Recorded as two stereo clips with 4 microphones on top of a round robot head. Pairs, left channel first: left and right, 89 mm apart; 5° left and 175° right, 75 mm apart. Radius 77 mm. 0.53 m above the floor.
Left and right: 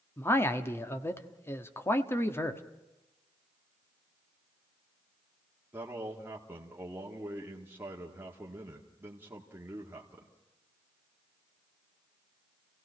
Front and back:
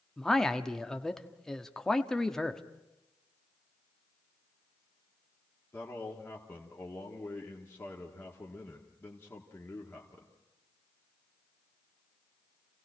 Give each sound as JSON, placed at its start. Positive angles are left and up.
{"t": 0.2, "sound": "a man speaking", "azimuth_deg": 80, "distance_m": 1.2}
{"t": 5.7, "sound": "a man speaking", "azimuth_deg": -40, "distance_m": 1.6}